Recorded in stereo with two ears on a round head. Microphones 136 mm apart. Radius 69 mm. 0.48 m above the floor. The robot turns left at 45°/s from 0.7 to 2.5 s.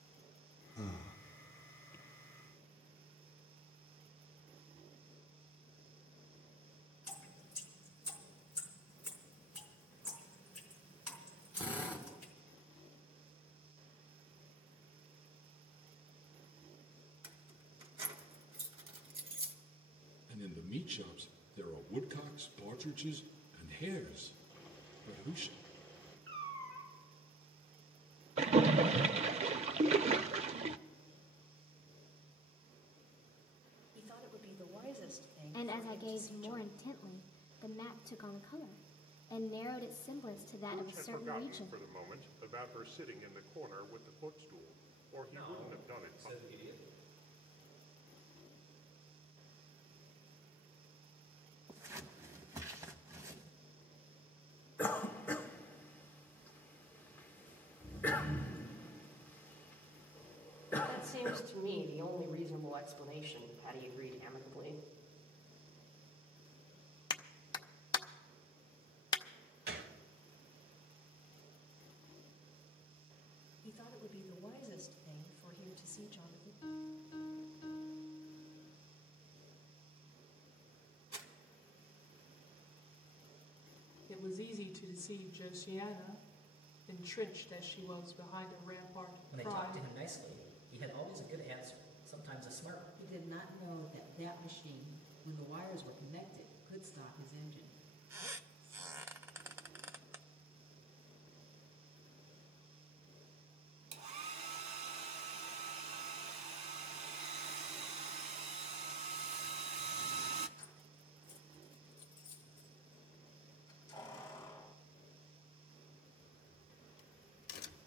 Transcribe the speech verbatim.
And in the meat shops, there are woodcocks, partridges, and hares. But who should... He thought it would be the wisest thing. And as I gazed more intently, the map took on color and narrowed its semblance to that George of a certain had region. For the moment about her sitting in the corner with the footstool, or he no, wouldn't have done it. Said he did. Seems to me the only reasonable explanation, Patty agreed amicably. He thought it would be the wisest thing for him to see Jonathan. It was easy to deceive Josiana, entrenched as she was behind a rampart of pride. When I talked to him nicely, he had always a good answer, sometimes a smart one. He did not know that that machine, when the wires were connected, could stop his engine.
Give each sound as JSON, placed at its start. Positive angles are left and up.
{"t": 0.8, "sound": "breathing", "side_deg": 25, "distance_m": 0.7}
{"t": 7.1, "sound": "dripping", "side_deg": -5, "distance_m": 4.0}
{"t": 11.5, "sound": "a drill", "side_deg": -10, "distance_m": 2.0}
{"t": 17.2, "sound": "keys jangling", "side_deg": -35, "distance_m": 1.3}
{"t": 20.3, "sound": "a man speaking", "side_deg": -50, "distance_m": 2.0}
{"t": 24.5, "sound": "boiling", "side_deg": -20, "distance_m": 4.0}
{"t": 26.3, "sound": "a cat meowing", "side_deg": -85, "distance_m": 3.0}
{"t": 28.4, "sound": "a splash", "side_deg": -45, "distance_m": 0.5}
{"t": 34.0, "sound": "a woman speaking", "side_deg": -10, "distance_m": 1.7}
{"t": 35.5, "sound": "a woman speaking", "side_deg": 25, "distance_m": 0.7}
{"t": 40.7, "sound": "a man speaking", "side_deg": -30, "distance_m": 1.2}
{"t": 45.3, "sound": "a man speaking", "side_deg": -80, "distance_m": 4.0}
{"t": 51.7, "sound": "scissors", "side_deg": -20, "distance_m": 0.8}
{"t": 54.8, "sound": "a cough", "side_deg": 15, "distance_m": 0.9}
{"t": 60.9, "sound": "a woman speaking", "side_deg": -25, "distance_m": 4.0}
{"t": 67.1, "sound": "a clap", "side_deg": 30, "distance_m": 0.6}
{"t": 69.7, "sound": "a gunshot", "side_deg": -65, "distance_m": 1.3}
{"t": 73.6, "sound": "a woman speaking", "side_deg": 10, "distance_m": 1.9}
{"t": 76.6, "sound": "a piano", "side_deg": 30, "distance_m": 1.6}
{"t": 81.1, "sound": "crumpling", "side_deg": -35, "distance_m": 1.6}
{"t": 84.1, "sound": "a woman speaking", "side_deg": 20, "distance_m": 1.7}
{"t": 89.3, "sound": "a man speaking", "side_deg": -85, "distance_m": 7.5}
{"t": 93.0, "sound": "a woman speaking", "side_deg": -70, "distance_m": 4.0}
{"t": 98.1, "sound": "a squeak", "side_deg": -15, "distance_m": 0.6}
{"t": 103.9, "sound": "a hair dryer", "side_deg": -45, "distance_m": 0.7}
{"t": 110.6, "sound": "keys jangling", "side_deg": 20, "distance_m": 1.6}
{"t": 116.2, "sound": "a crack", "side_deg": 65, "distance_m": 0.7}